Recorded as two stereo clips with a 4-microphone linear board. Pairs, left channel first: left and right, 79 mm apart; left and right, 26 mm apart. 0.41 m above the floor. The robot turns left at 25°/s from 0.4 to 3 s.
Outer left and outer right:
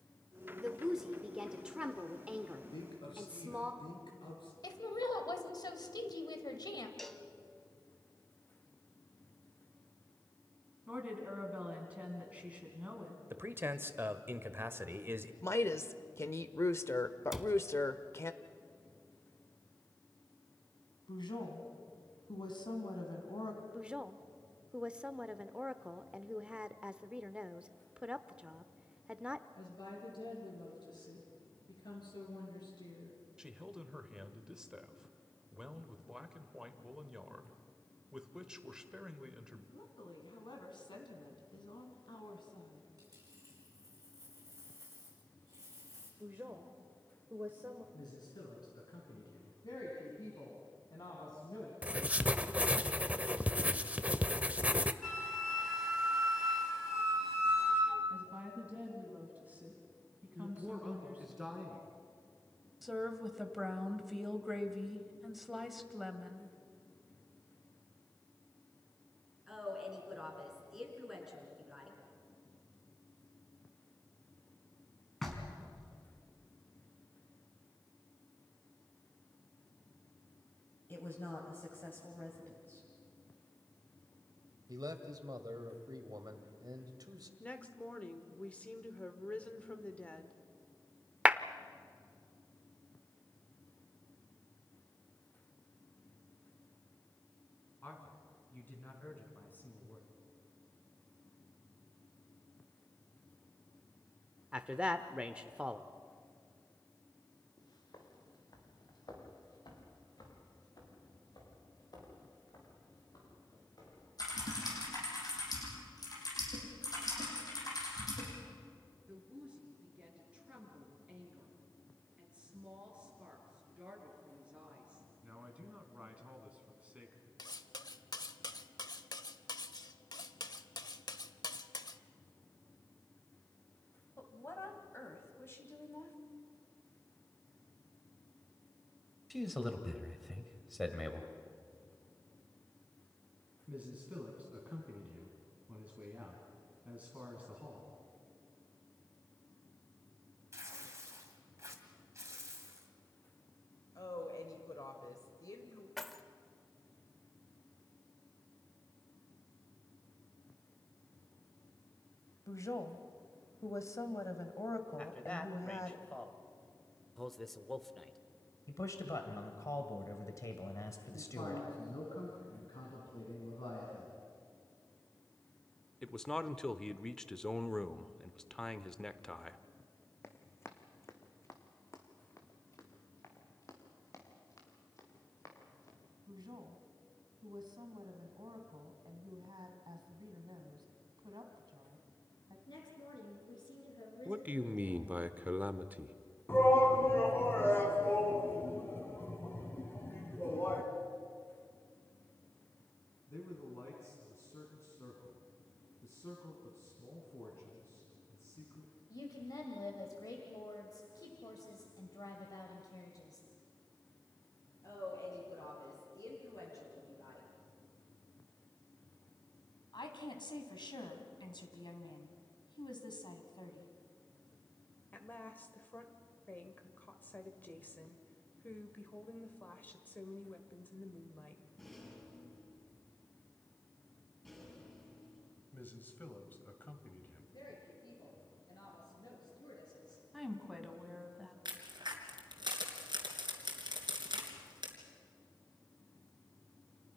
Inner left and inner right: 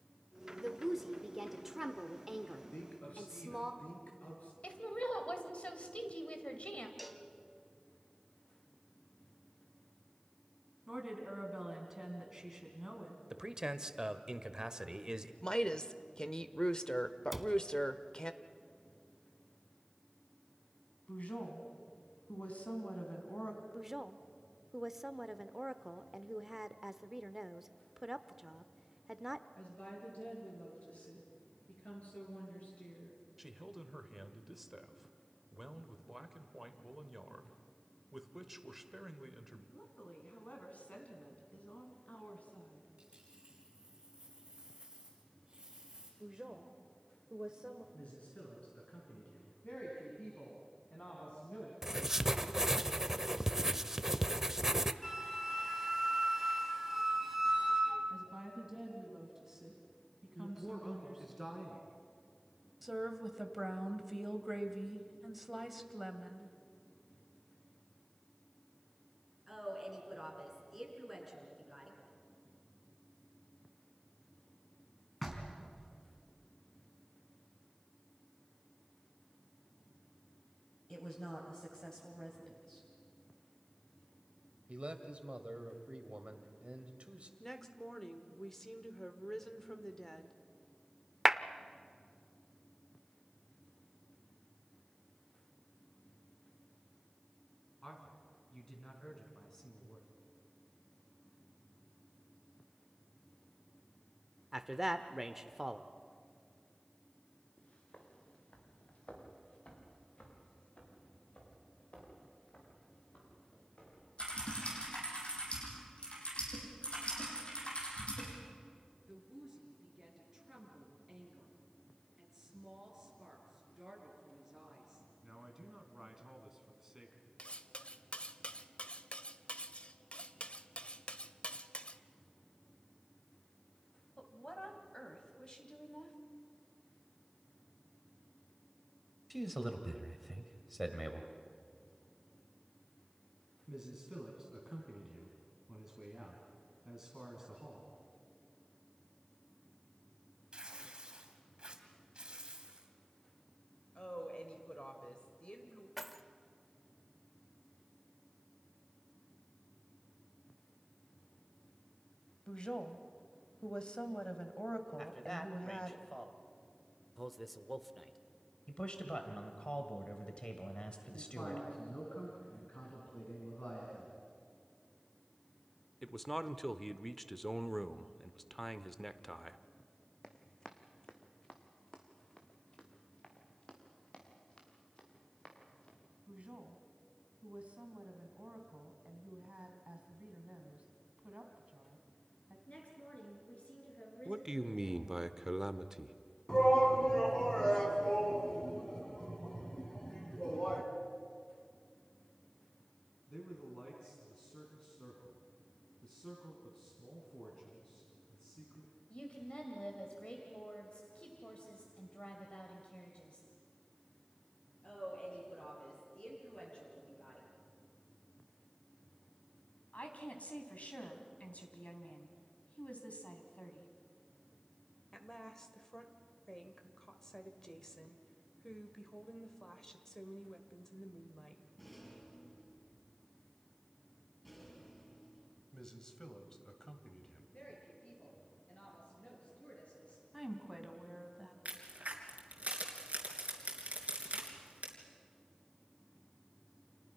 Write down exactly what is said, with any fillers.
The Woozy began to tremble with anger, and Small... If Marilla wasn't so stingy with her jam... Nor did Arabella intend that she should know it. The pretense of incapacity is... Midas can eat Rooster, but Rooster can't... Boujon, who was somewhat of an oracle... Boujon, who was somewhat of an oracle, and who had, as the reader knows, put up the job, had not... As by the dead we love to sit, become so wondrous dear. She held in her hand a distaff, wound with black and white woolen yarn, with which were sparingly inter... Luckily, however, sentiment is on our side. Boujon, who was somewhat... Missus Phillips accompanied him. Very few people, and all of us knew it. As by the dead we love to sit, become so wondrous is dying. Serve with the browned veal gravy and sliced lemon. Oh, any good office. Influential, if you like. It was not a successful residence. He left his mother a free woman and two... Next morning, we seem to have risen from the dead. Arthur, you did not urge it by a single word. After that, rain should follow. The Woozy began to tremble with anger, and small sparks darted from his eyes. Now I do not write all this for the sake of it. What on earth was she doing now? She is a little bitter, I think, said Mabel. Missus Phillips accompanied him on his way out, as far as the hall. Oh, any good office. The influ- Boujon, who was somewhat of an oracle. After that, and who rain had... should follow. Suppose this a wolf night. He pushed a button on the call board over the table and asked for the steward. No comfort in contemplating Leviathan. It was not until he had reached his own room and was tying his necktie. Boujon, who was somewhat of an oracle and who had, as the reader knows, put up the job. Next morning, we seem to have... What do you mean by a calamity? They were the lights of a certain circle, the circle of small fortunes and secret... You can then live as great lords, keep horses, and drive about in carriages. Oh, any good office. The influential, if you like. I can't say for sure, answered the young man. He was this side of thirty. At last, the front rank caught sight of Jason, who, beholding the flash of so many weapons in the moonlight... Missus Phillips accompanied him. Very few people, and almost no stewardesses. I am quite aware of that.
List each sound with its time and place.
0.6 s a woman speaking: 5° right (ahead or behind), 1.3 m; by 3.7 s 20° right (ahead or behind), 1.3 m
2.7 s a man speaking: 80° left, 6 m
4.6 s a woman speaking: 60° left (ahead or behind), 2 m
7.0 s a cowbell: 5° left (ahead or behind), 1.5 m
10.9 s a woman speaking: 15° right (ahead or behind), 4 m
13.3 s a man speaking: 30° right (ahead or behind), 1.2 m
15.4 s a woman speaking: 35° left (ahead or behind), 1.0 m
17.3 s a cupboard door: 5° right (ahead or behind), 1.2 m
21.1 s a woman speaking: 70° left (ahead or behind), 3.5 m
23.7 s a woman speaking: 15° right (ahead or behind), 0.8 m
29.6 s a woman speaking: 70° left (ahead or behind), 7.5 m
33.4 s a man speaking: 10° right (ahead or behind), 1.7 m
39.7 s a woman speaking: 75° left (ahead or behind), 3 m
43.0 s a dropped coin: 45° right (ahead or behind), 6.5 m
46.2 s a woman speaking: 25° right (ahead or behind), 1.5 m
47.9 s a man speaking: 60° left (ahead or behind), 4.5 m
49.6 s a woman speaking: 55° left (ahead or behind), 4 m
51.8 s writing: 20° right (ahead or behind), 0.8 m
55.0 s a flute: 5° right (ahead or behind), 3.5 m
58.1 s a woman speaking: 20° right (ahead or behind), 3.5 m
60.4 s a man speaking: centre (ahead or behind), 4 m
62.8 s a woman speaking: centre (ahead or behind), 2 m
69.5 s a woman speaking: 5° right (ahead or behind), 5.5 m
75.2 s knocking: 5° left (ahead or behind), 4 m
80.9 s a woman speaking: 25° left (ahead or behind), 3 m
84.7 s a man speaking: 55° right (ahead or behind), 2 m
87.4 s a woman speaking: 15° left (ahead or behind), 1.4 m
91.2 s a clap: 15° right (ahead or behind), 0.7 m
97.8 s a man speaking: 25° left (ahead or behind), 5 m
104.5 s a man speaking: 15° right (ahead or behind), 0.8 m
107.6 s footsteps: 55° left (ahead or behind), 3.5 m
114.2 s typing on a keyboard: 50° left (ahead or behind), 8 m
119.1 s a woman speaking: 15° right (ahead or behind), 5.5 m
125.2 s a man speaking: 15° right (ahead or behind), 3 m
127.4 s cutlery clinking: 55° left (ahead or behind), 0.8 m
134.2 s a woman speaking: 30° left (ahead or behind), 3 m
139.3 s a man speaking: centre (ahead or behind), 1.5 m
143.7 s a man speaking: 20° right (ahead or behind), 3 m
150.5 s tearing paper: 35° right (ahead or behind), 2.5 m
153.9 s a woman speaking: 50° left (ahead or behind), 2 m
156.0 s keys jangling: centre (ahead or behind), 1.0 m
162.5 s a woman speaking: 40° left (ahead or behind), 2.0 m
165.0 s a man speaking: 15° left (ahead or behind), 2.5 m
167.2 s a man speaking: 5° left (ahead or behind), 1.1 m
168.7 s a man speaking: 40° left (ahead or behind), 2.0 m
171.1 s a man speaking: 75° left (ahead or behind), 4.5 m
176.0 s a man speaking: 5° left (ahead or behind), 0.8 m
180.2 s running footsteps: 35° left (ahead or behind), 1.4 m; by 186.0 s 40° left (ahead or behind), 5 m
186.3 s a woman speaking: 65° right (ahead or behind), 3 m
192.7 s a woman speaking: 70° left (ahead or behind), 5.5 m
194.2 s a man speaking: 20° right (ahead or behind), 0.9 m
196.5 s a shout: 30° left (ahead or behind), 3.5 m
203.3 s a man speaking: 35° left (ahead or behind), 3.5 m
209.1 s a woman speaking: 50° left (ahead or behind), 2.5 m
214.8 s a woman speaking: 45° left (ahead or behind), 8.5 m
219.9 s a woman speaking: 70° left (ahead or behind), 3 m
225.1 s a woman speaking: 20° left (ahead or behind), 1.6 m
231.8 s a rattle: 5° left (ahead or behind), 8 m
235.7 s a man speaking: 25° left (ahead or behind), 2 m
237.5 s a woman speaking: 60° left (ahead or behind), 8.5 m
240.3 s a woman speaking: centre (ahead or behind), 3 m
241.7 s a crack: 70° right (ahead or behind), 3 m